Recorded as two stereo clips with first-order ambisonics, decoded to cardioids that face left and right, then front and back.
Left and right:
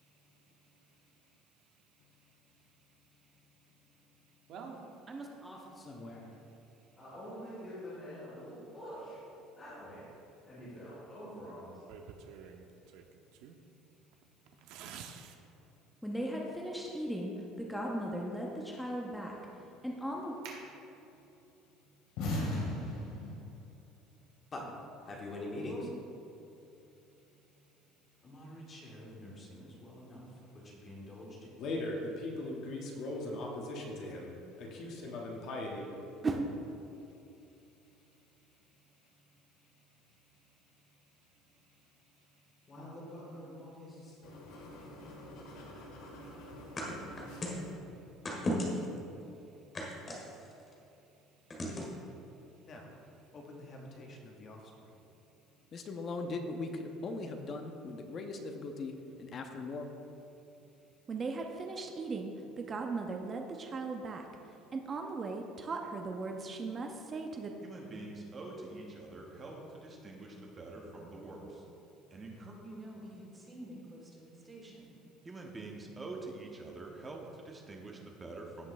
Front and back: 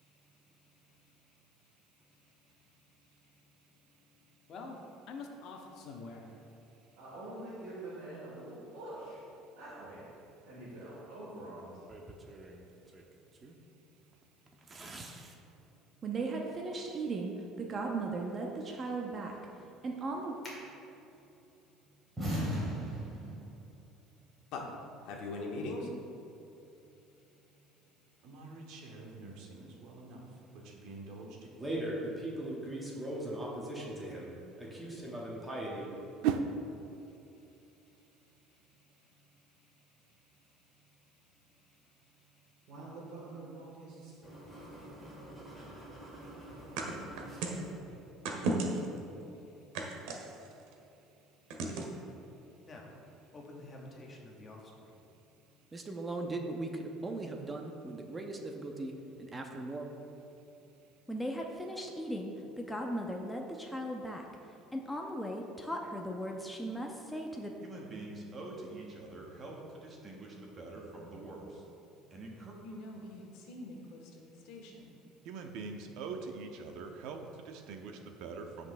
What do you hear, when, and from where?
4.5 s a man speaking: 55° right, 1.1 m; by 6.4 s 45° left, 1.2 m
7.0 s a man speaking: 160° left, 3 m
11.9 s tearing paper: 105° right, 0.7 m
16.0 s a woman speaking: 175° left, 0.6 m
20.4 s a finger snap: 75° right, 2.0 m
22.2 s an explosion: 105° left, 3 m
24.5 s a man speaking: 25° left, 1.3 m
28.2 s a man speaking: 155° left, 1.7 m
31.6 s a man speaking: 100° left, 1.4 m
36.2 s a whoosh: 165° right, 0.5 m
42.7 s a man speaking: 150° left, 2.5 m
44.2 s writing: 95° left, 1.7 m
46.8 s a thud: 160° left, 1.3 m
52.6 s a man speaking: 55° left, 1.0 m
55.7 s a man speaking: 115° left, 0.6 m
61.1 s a woman speaking: 75° right, 0.5 m
67.6 s a man speaking: 135° right, 1.1 m
72.6 s a woman speaking: 15° right, 1.5 m
75.2 s a man speaking: 165° right, 0.8 m